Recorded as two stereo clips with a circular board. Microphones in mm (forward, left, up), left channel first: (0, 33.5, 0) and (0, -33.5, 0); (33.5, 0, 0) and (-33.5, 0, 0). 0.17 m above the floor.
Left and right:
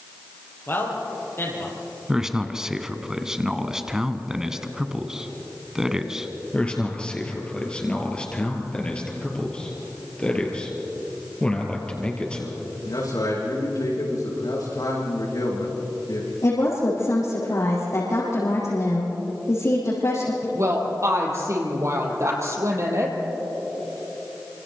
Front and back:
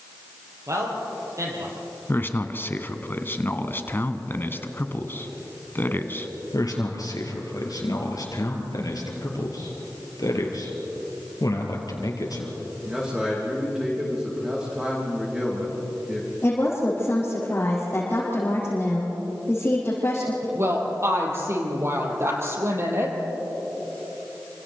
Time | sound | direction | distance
0.7 | a man speaking | 145° left | 5.5 m
2.1 | a man speaking | 15° right | 1.3 m
6.5 | a man speaking | 15° left | 3.5 m
12.8 | a man speaking | 100° left | 10 m
16.4 | a woman speaking | 60° left | 6 m
20.6 | a woman speaking | 135° right | 4.5 m